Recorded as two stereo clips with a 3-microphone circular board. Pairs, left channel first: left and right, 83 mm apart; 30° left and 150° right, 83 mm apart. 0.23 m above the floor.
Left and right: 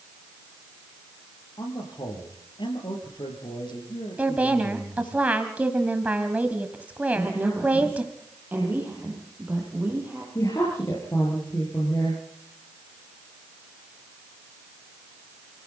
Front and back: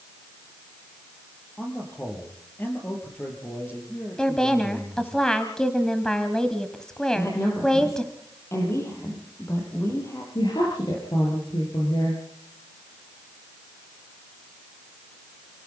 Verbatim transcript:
Their banner, a flag given them by Our Lady of the Square, waved. And we had, but we had. You have to get flowers here from here.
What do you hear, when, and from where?
1.6 s a man speaking: 95° left, 6 m
4.2 s a woman speaking: 45° right, 1.5 m
7.2 s a woman speaking: 25° right, 7.5 m
10.3 s a woman speaking: 40° left, 6 m